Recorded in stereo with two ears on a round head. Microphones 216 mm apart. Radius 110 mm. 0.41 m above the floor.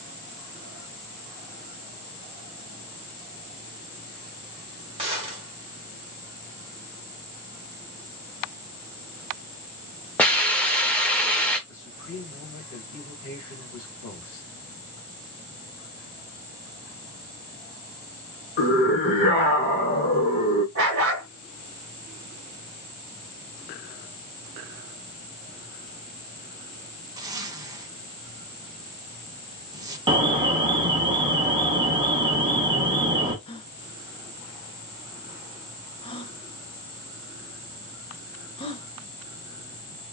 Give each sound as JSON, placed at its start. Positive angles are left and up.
{"t": 5.0, "sound": "a gunshot", "side_deg": -25, "distance_m": 1.4}
{"t": 10.2, "sound": "a hiss", "side_deg": 5, "distance_m": 0.7}
{"t": 11.7, "sound": "a man speaking", "side_deg": 50, "distance_m": 1.3}
{"t": 18.6, "sound": "a scream", "side_deg": 40, "distance_m": 1.7}
{"t": 20.8, "sound": "a dog barking", "side_deg": -50, "distance_m": 0.8}
{"t": 27.2, "sound": "a zipper", "side_deg": -15, "distance_m": 0.6}
{"t": 30.1, "sound": "an alarm", "side_deg": -20, "distance_m": 0.6}
{"t": 33.5, "sound": "a gasp", "side_deg": 20, "distance_m": 0.5}